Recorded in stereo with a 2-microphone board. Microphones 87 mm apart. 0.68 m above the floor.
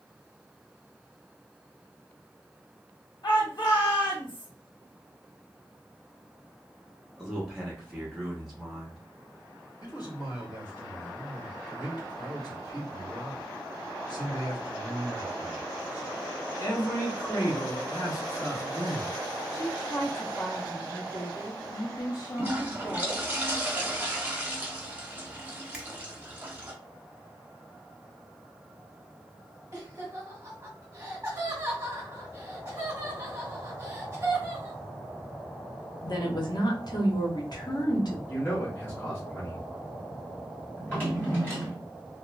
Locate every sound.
3.2 s a shout: 50° left (ahead or behind), 1.8 m
7.2 s a man speaking: 5° right (ahead or behind), 0.7 m
9.8 s a man speaking: 50° left (ahead or behind), 1.7 m
16.6 s a man speaking: 40° left (ahead or behind), 1.1 m
19.5 s a woman speaking: 50° left (ahead or behind), 0.7 m
22.4 s a toilet flushing: 20° right (ahead or behind), 0.8 m
25.7 s a finger snap: 10° right (ahead or behind), 0.6 m
29.7 s laughter: 25° right (ahead or behind), 1.2 m
36.0 s a woman speaking: 55° left (ahead or behind), 0.9 m
38.3 s a man speaking: 25° left (ahead or behind), 1.2 m
40.8 s a drawer: 20° left (ahead or behind), 1.5 m